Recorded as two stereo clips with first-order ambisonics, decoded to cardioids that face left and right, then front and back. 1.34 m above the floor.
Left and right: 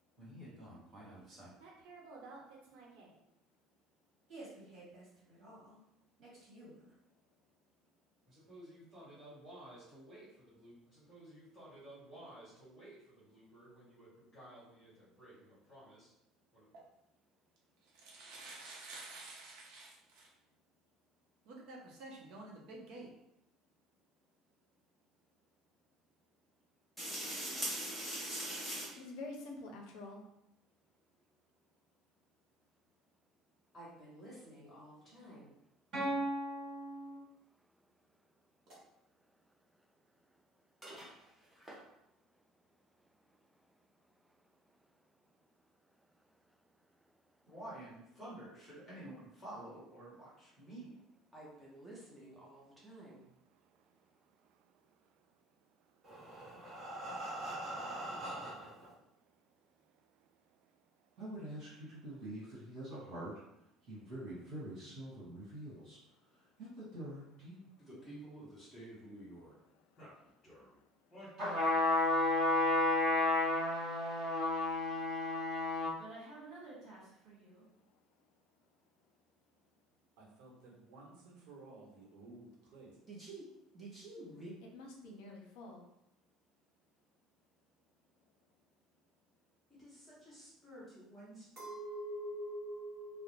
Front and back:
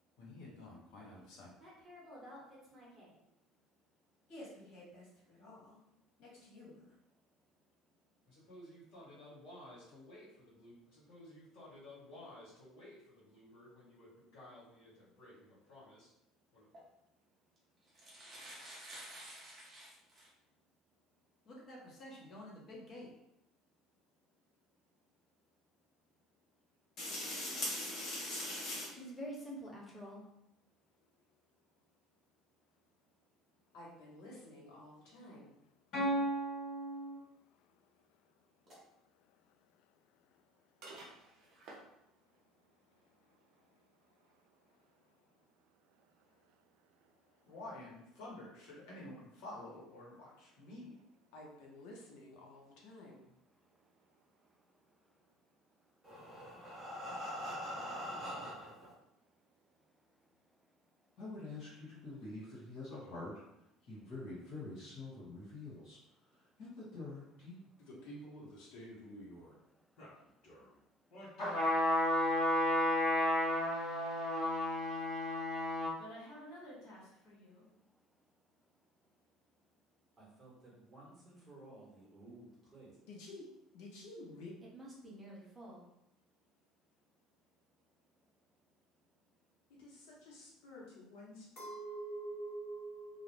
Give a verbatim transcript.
When he had gone quite out of sight. That parable about fits my case. He has behaved best through it all, next to you, Ma. I suppose you thought it unwise to wait for the blue. I suppose you thought it unwise to wait for the bluebird when you had beguiled me into breaking a promise. What a... Look at that procession going to the big gate. It's very simple, after all. I've been listening all the time. Why in thunder should anyone follow or watch me? I've been listening all the time. I would ask you to believe that he has a heart he very, very seldom reveals, and that there are deep... The people of the state of New York. Huh, darn. What? But I have another task for you. I felt that once and for all the old place... Did she... did she re... It must be nearly full. It is such a spur to one's...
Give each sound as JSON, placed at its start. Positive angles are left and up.
{"t": 0.2, "sound": "a man speaking", "azimuth_deg": 0, "distance_m": 1.3}
{"t": 1.6, "sound": "a woman speaking", "azimuth_deg": -105, "distance_m": 0.9}
{"t": 4.3, "sound": "a woman speaking", "azimuth_deg": -30, "distance_m": 1.6}
{"t": 8.3, "sound": "a man speaking", "azimuth_deg": -25, "distance_m": 1.3}
{"t": 10.8, "sound": "a man speaking", "azimuth_deg": 15, "distance_m": 1.2}
{"t": 16.7, "sound": "crumpling", "azimuth_deg": -110, "distance_m": 0.7}
{"t": 21.4, "sound": "a man speaking", "azimuth_deg": -60, "distance_m": 0.7}
{"t": 27.0, "sound": "frying", "azimuth_deg": -10, "distance_m": 0.8}
{"t": 29.0, "sound": "a woman speaking", "azimuth_deg": 80, "distance_m": 0.5}
{"t": 33.7, "sound": "a woman speaking", "azimuth_deg": 10, "distance_m": 1.2}
{"t": 35.9, "sound": "a guitar", "azimuth_deg": -35, "distance_m": 1.7}
{"t": 38.7, "sound": "a pop", "azimuth_deg": -120, "distance_m": 1.0}
{"t": 40.8, "sound": "dishes clattering", "azimuth_deg": 180, "distance_m": 0.6}
{"t": 47.5, "sound": "a man speaking", "azimuth_deg": 5, "distance_m": 1.2}
{"t": 51.3, "sound": "a woman speaking", "azimuth_deg": -5, "distance_m": 0.6}
{"t": 56.0, "sound": "breathing", "azimuth_deg": -125, "distance_m": 0.7}
{"t": 61.2, "sound": "a man speaking", "azimuth_deg": -35, "distance_m": 1.6}
{"t": 67.8, "sound": "a man speaking", "azimuth_deg": -10, "distance_m": 1.0}
{"t": 70.0, "sound": "a man speaking", "azimuth_deg": 25, "distance_m": 1.1}
{"t": 71.4, "sound": "a trumpet", "azimuth_deg": -35, "distance_m": 1.8}
{"t": 76.0, "sound": "a woman speaking", "azimuth_deg": -40, "distance_m": 1.5}
{"t": 80.2, "sound": "a man speaking", "azimuth_deg": -105, "distance_m": 0.9}
{"t": 83.1, "sound": "a man speaking", "azimuth_deg": -10, "distance_m": 0.7}
{"t": 84.6, "sound": "a woman speaking", "azimuth_deg": 100, "distance_m": 0.6}
{"t": 89.7, "sound": "a woman speaking", "azimuth_deg": 0, "distance_m": 1.0}
{"t": 91.6, "sound": "a clink", "azimuth_deg": -40, "distance_m": 1.7}